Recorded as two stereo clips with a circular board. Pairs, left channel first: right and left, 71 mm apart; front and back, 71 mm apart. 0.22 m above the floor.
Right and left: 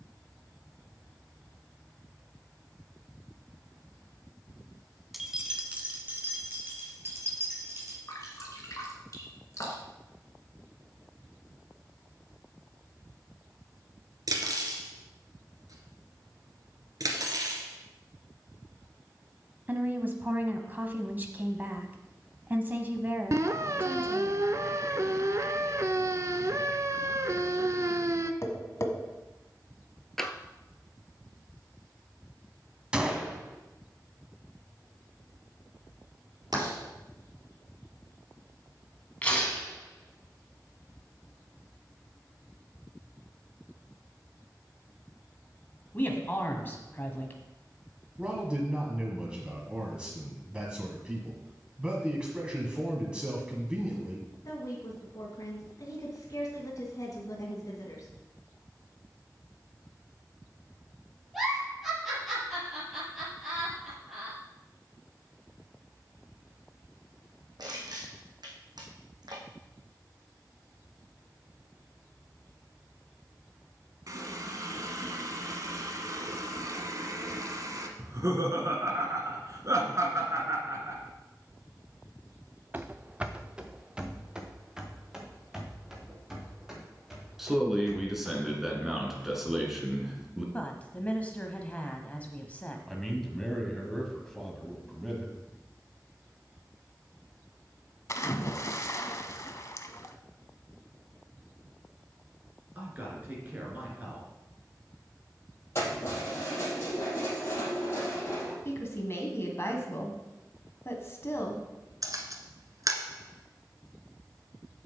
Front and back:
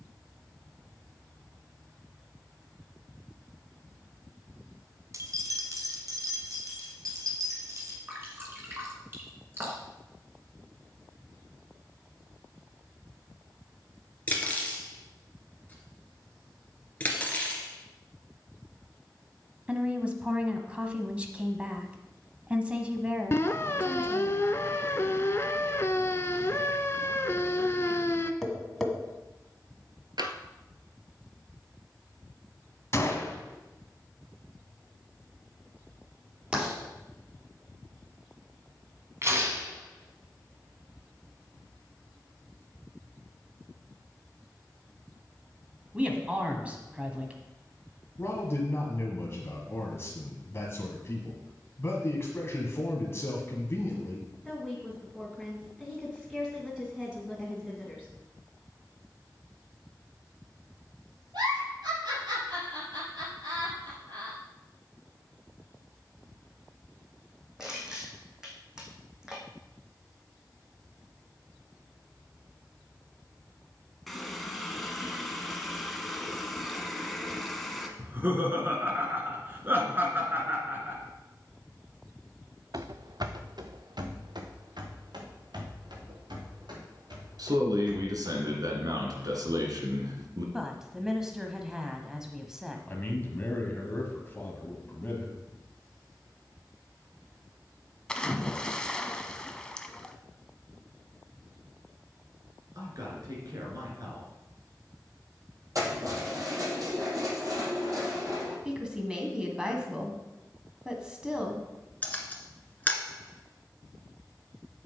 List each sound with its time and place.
5.1 s keys jangling: straight behind, 1.1 m; by 8.0 s 140° left, 3.5 m
8.1 s dripping: 125° right, 3 m
14.3 s cutlery clinking: 70° left, 2.0 m
19.7 s a woman speaking: 125° left, 1.1 m
23.3 s a squeak: 50° left, 0.5 m
28.4 s tapping: 85° right, 1.4 m
30.2 s tapping: 175° right, 0.8 m
32.9 s a gunshot: 20° left, 1.3 m
36.5 s writing: 105° left, 4.5 m
39.2 s tearing paper: 155° right, 2 m
45.9 s a man speaking: 125° right, 1.8 m
48.2 s a man speaking: 25° left, 1.7 m
54.5 s a woman speaking: 100° right, 2 m
61.3 s a giggle: 175° left, 4.5 m
67.6 s crushing: 100° left, 2.5 m
74.1 s a running tap: 90° left, 1.2 m
78.0 s laughter: 125° left, 2.5 m
82.7 s running footsteps: 155° left, 0.7 m; by 88.4 s 175° left, 5 m
87.4 s a man speaking: 175° left, 2 m
90.5 s a woman speaking: 110° right, 1.0 m
92.9 s a man speaking: 10° right, 1.4 m
98.1 s a splash: 75° right, 0.7 m
102.8 s a man speaking: 155° left, 3.5 m
105.8 s keys jangling: 140° right, 4.5 m
108.7 s a woman speaking: 110° right, 1.7 m
112.0 s a camera shutter: 65° left, 1.4 m